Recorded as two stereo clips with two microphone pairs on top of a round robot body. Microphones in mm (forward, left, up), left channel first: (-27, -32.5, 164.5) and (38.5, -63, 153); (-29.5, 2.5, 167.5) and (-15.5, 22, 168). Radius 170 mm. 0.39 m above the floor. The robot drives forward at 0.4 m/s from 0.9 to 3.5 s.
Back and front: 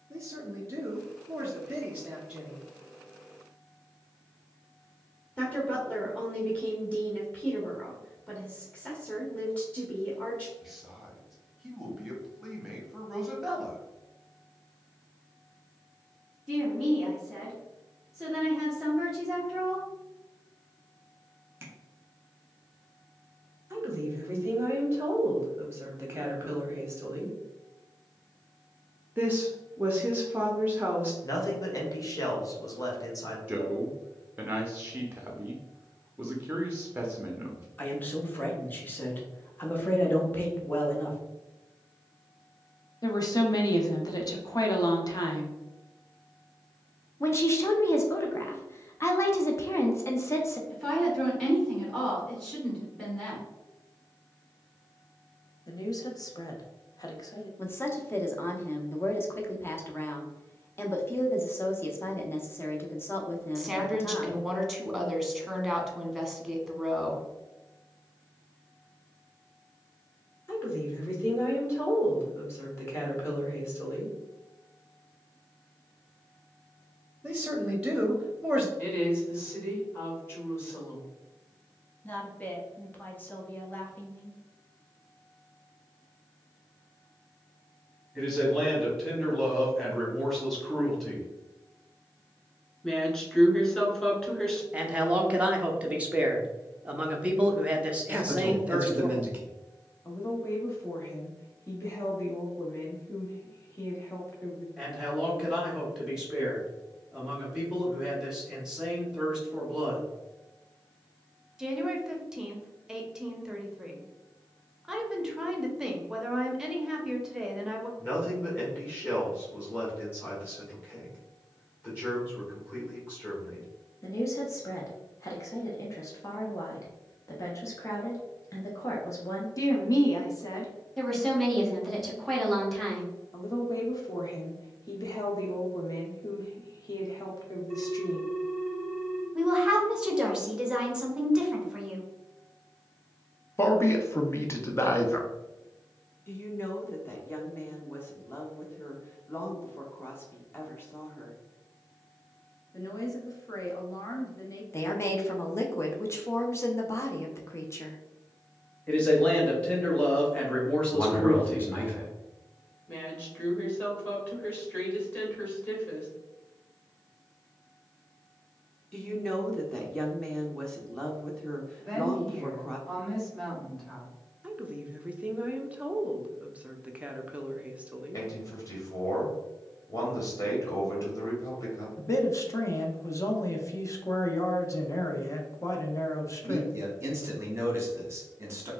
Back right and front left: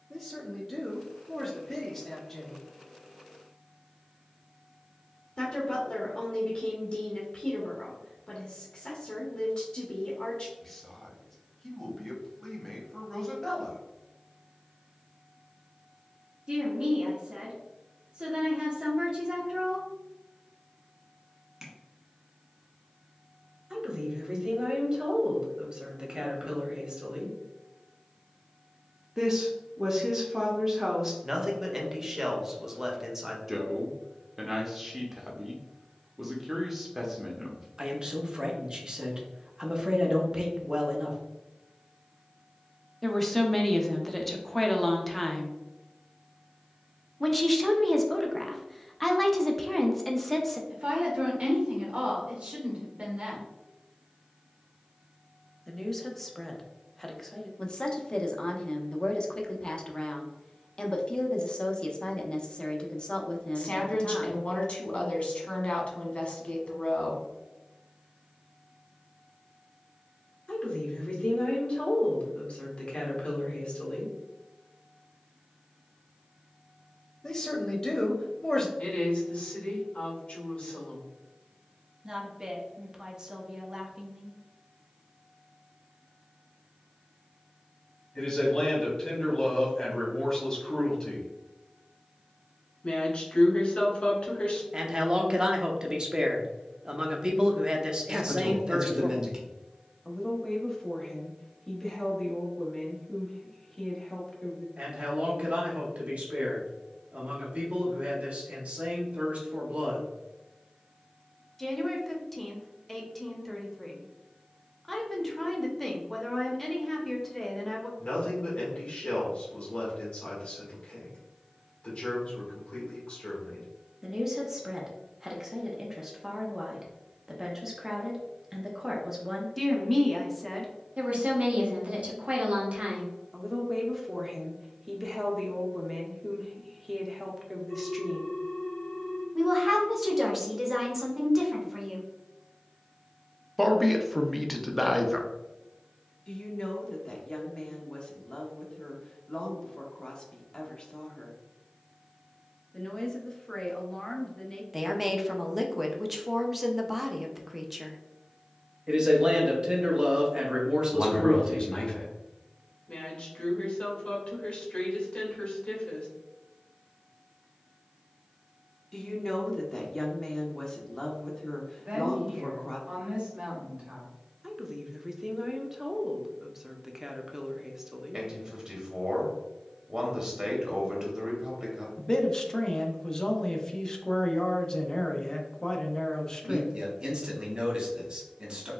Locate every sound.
0.1 s a man speaking: 30° right, 1.3 m; by 2.7 s 85° right, 1.1 m
5.4 s a woman speaking: 125° right, 1.2 m
10.6 s a man speaking: 80° right, 1.4 m
16.5 s a woman speaking: 45° left, 1.6 m
21.6 s tapping: 5° right, 1.6 m
23.7 s a woman speaking: 10° left, 1.4 m
29.2 s a woman speaking: 5° right, 0.9 m
31.2 s a man speaking: 125° left, 1.2 m
33.5 s a man speaking: 10° right, 0.9 m
37.8 s a man speaking: 90° left, 1.0 m
43.0 s a woman speaking: 150° left, 1.0 m
47.2 s a woman speaking: 155° left, 0.9 m
50.7 s a woman speaking: 65° left, 1.7 m
55.7 s a woman speaking: 160° left, 1.0 m
57.6 s a woman speaking: 150° right, 1.0 m
63.5 s a woman speaking: 110° right, 1.3 m
70.5 s a woman speaking: 155° right, 1.8 m
77.2 s a man speaking: 75° right, 1.0 m
78.8 s a woman speaking: 145° right, 1.9 m
82.0 s a woman speaking: 90° left, 1.2 m
88.2 s a man speaking: 105° right, 1.6 m
92.8 s a woman speaking: 120° right, 2.0 m
94.7 s a man speaking: 20° left, 0.9 m
98.1 s a man speaking: 15° left, 1.2 m
100.0 s a woman speaking: 175° right, 1.3 m
104.8 s a man speaking: 50° left, 1.7 m
111.6 s a woman speaking: 60° right, 1.1 m
118.0 s a man speaking: 145° right, 1.6 m
124.0 s a woman speaking: 125° left, 0.9 m
129.6 s a woman speaking: 150° left, 1.1 m
131.0 s a woman speaking: 60° left, 1.3 m
133.3 s a woman speaking: 140° left, 1.1 m
137.7 s a ringtone: 125° right, 1.4 m
139.3 s a woman speaking: 15° right, 1.2 m
143.6 s a man speaking: 150° left, 0.8 m
146.3 s a woman speaking: 150° right, 1.3 m
152.7 s a woman speaking: straight behind, 1.1 m
154.7 s a woman speaking: 130° left, 0.8 m
158.9 s a man speaking: 75° left, 1.0 m
160.9 s a man speaking: 150° right, 1.5 m
162.9 s a woman speaking: 145° right, 1.9 m
168.9 s a woman speaking: 110° right, 0.9 m
171.8 s a woman speaking: 60° left, 2.0 m
174.4 s a woman speaking: 5° right, 0.8 m
178.1 s a man speaking: 110° left, 1.3 m
182.0 s a man speaking: 175° right, 0.9 m
186.4 s a man speaking: 15° left, 1.7 m